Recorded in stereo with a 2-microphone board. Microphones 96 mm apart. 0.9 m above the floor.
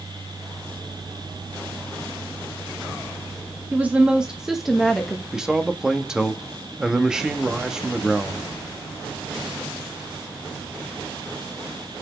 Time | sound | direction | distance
3.7 | a woman speaking | 15° right (ahead or behind) | 0.8 m
5.3 | a man speaking | 5° right (ahead or behind) | 1.4 m